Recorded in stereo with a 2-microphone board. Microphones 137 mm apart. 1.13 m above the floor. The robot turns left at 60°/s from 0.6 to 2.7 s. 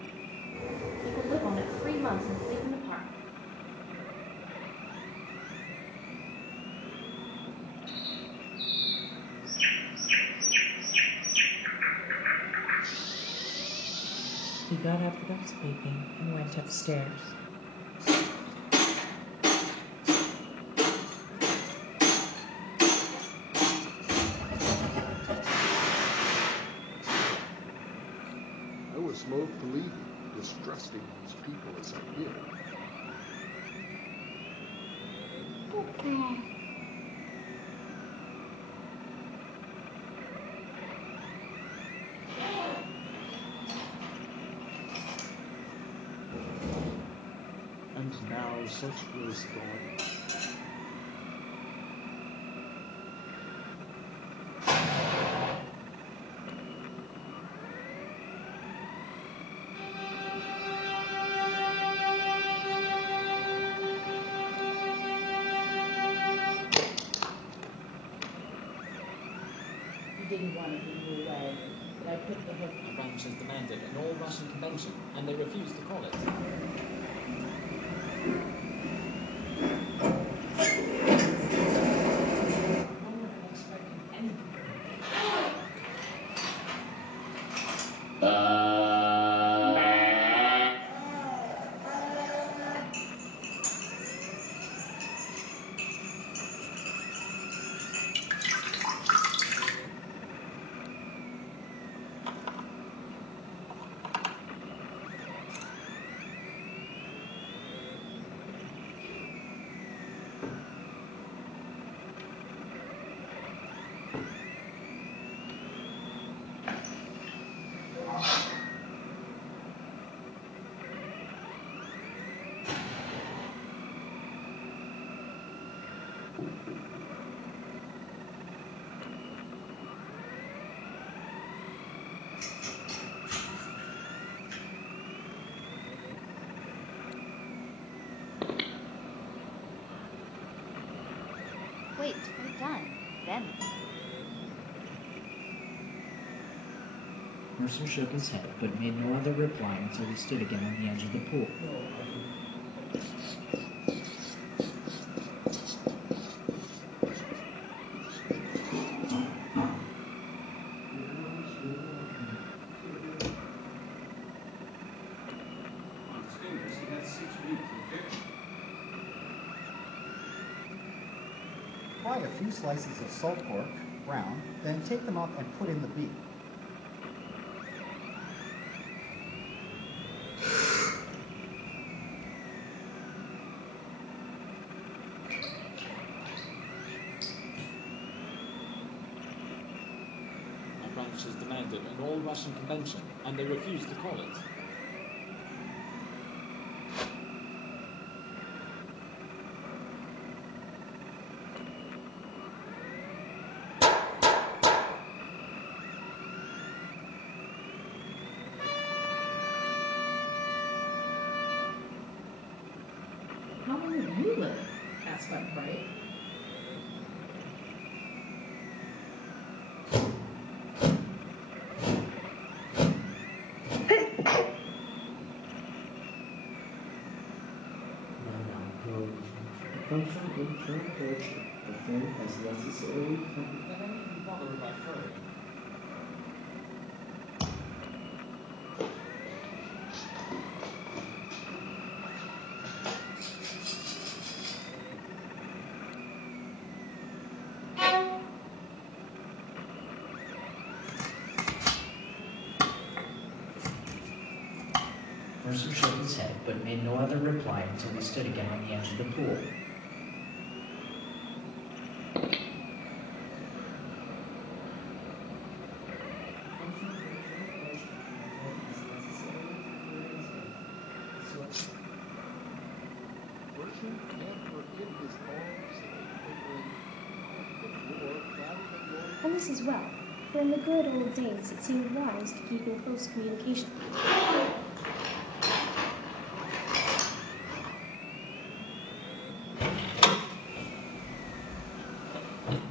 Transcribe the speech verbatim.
You can live on it three months and sleep in the park. He got up without speaking and went upstairs. I was loath to leave him, distrusting these people as I did. Okay. And now such was Donnie. He didn't want to give you away, but I put the hook. Our branch has demanded an all-Russian convention, and they refused to call it. Wait, we're done. Then. Mercer shook his head, but made no other reply until he stood again on the edge of the pool. On his fingers, he had six rings of fish. Fry a few slices of salt pork, brown, then take them up and put in the beef. Our branch has demanded an all-Russian convention, and they refused to call it. How long have you lived? asked Bud Bright. Function in term torture. The film has necessarily come. Then I needn't bother about furry. Mercer shook his head, but made no other reply until he stood again on the edge of the pool. Pushing Camper in his arms and fingering out the floor, Cloud annoyed. And this as well, for in the good old days it seemed wise to keep in close communication.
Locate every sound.
1.1 s a woman speaking: 35° left, 3.5 m; by 3.1 s 65° right, 3.5 m
7.9 s a bird: 5° left (ahead or behind), 7 m
14.7 s a woman speaking: 60° left (ahead or behind), 0.6 m
18.1 s a rattle: 65° right (ahead or behind), 2 m
24.1 s writing: 70° right (ahead or behind), 1.3 m
25.4 s a gunshot: 15° left (ahead or behind), 8 m
28.9 s a man speaking: 25° right (ahead or behind), 0.6 m
35.7 s a child speaking: 50° right (ahead or behind), 0.8 m
42.1 s a zipper: 55° right (ahead or behind), 2.5 m
46.3 s a cupboard door: 80° right, 1.4 m
48.0 s a woman speaking: 35° left (ahead or behind), 0.6 m
50.0 s dishes clattering: 50° right (ahead or behind), 1.7 m
54.7 s an explosion: 75° right (ahead or behind), 4.5 m
59.8 s a violin: 30° left (ahead or behind), 3 m
66.7 s a crack: 50° left (ahead or behind), 1.4 m
70.2 s a woman speaking: 45° right (ahead or behind), 1.1 m
72.8 s a man speaking: 40° left (ahead or behind), 1.3 m
76.1 s a sliding door: 70° right (ahead or behind), 1.0 m
82.9 s a man speaking: 10° left (ahead or behind), 8 m
84.8 s a zipper: centre (ahead or behind), 5 m
88.2 s a scream: 55° right (ahead or behind), 2.0 m
90.8 s a blender: 80° right, 4.5 m
92.9 s cutlery clinking: 40° left (ahead or behind), 8 m
98.2 s dripping: 50° right (ahead or behind), 1.5 m
102.3 s a running tap: 50° right (ahead or behind), 0.8 m
109.0 s whispering: 40° left (ahead or behind), 0.8 m
110.4 s a cupboard door: 15° left (ahead or behind), 0.5 m
116.7 s a running tap: 10° left (ahead or behind), 3.5 m
118.5 s a piano: 40° left (ahead or behind), 5.5 m
122.7 s an explosion: 50° right (ahead or behind), 1.9 m
126.4 s knocking: 5° left (ahead or behind), 2.5 m
132.4 s a pop: 25° left (ahead or behind), 8 m
138.4 s breathing: centre (ahead or behind), 1.5 m
142.0 s a woman speaking: 5° left (ahead or behind), 0.6 m
143.6 s a guitar: 30° left (ahead or behind), 3 m
147.6 s a man speaking: 65° left (ahead or behind), 1.1 m
151.6 s a woman speaking: 25° left (ahead or behind), 5.5 m
152.9 s writing: 35° right (ahead or behind), 0.6 m
158.4 s a drawer: 40° left (ahead or behind), 5 m
160.9 s a man speaking: centre (ahead or behind), 6.5 m
163.2 s a drawer: 20° left (ahead or behind), 0.7 m
166.1 s a man speaking: 20° left (ahead or behind), 8 m
168.1 s crushing: 55° left (ahead or behind), 1.4 m
172.0 s a man speaking: 20° right (ahead or behind), 1.1 m
179.0 s breathing: 50° left (ahead or behind), 2 m
185.3 s dripping: 35° left (ahead or behind), 8 m
187.6 s a dropped coin: 35° left (ahead or behind), 8 m
190.8 s a man speaking: 40° left (ahead or behind), 0.7 m
196.9 s a whoosh: 5° left (ahead or behind), 0.5 m
203.8 s a gunshot: 45° right (ahead or behind), 1.0 m
208.6 s a trumpet: 25° left (ahead or behind), 8.5 m
213.7 s a woman speaking: 65° right (ahead or behind), 1.5 m
219.9 s a whoosh: 40° left (ahead or behind), 1.9 m
223.9 s a sneeze: 30° left (ahead or behind), 0.7 m
228.2 s a man speaking: 35° left (ahead or behind), 6 m
229.7 s a man speaking: 65° right (ahead or behind), 1.7 m
233.7 s a man speaking: 55° right (ahead or behind), 2.5 m
237.4 s a thud: 40° right (ahead or behind), 2 m
238.8 s footsteps: 10° left (ahead or behind), 1.2 m; by 243.1 s 10° right (ahead or behind), 4.5 m
243.2 s a rattle: 25° left (ahead or behind), 6 m
247.8 s a violin: 5° right (ahead or behind), 1.2 m
250.9 s chopping: 20° right (ahead or behind), 1.2 m
255.4 s a man speaking: 85° right, 4 m
262.1 s breathing: 85° right, 1.2 m
266.4 s a man speaking: 20° left (ahead or behind), 8 m
271.5 s cutlery clinking: 40° left (ahead or behind), 0.6 m
273.6 s a man speaking: 40° right (ahead or behind), 1.2 m
279.2 s a woman speaking: 70° right (ahead or behind), 0.8 m
283.8 s a zipper: 20° left (ahead or behind), 5 m
289.6 s a door slam: 40° left (ahead or behind), 1.8 m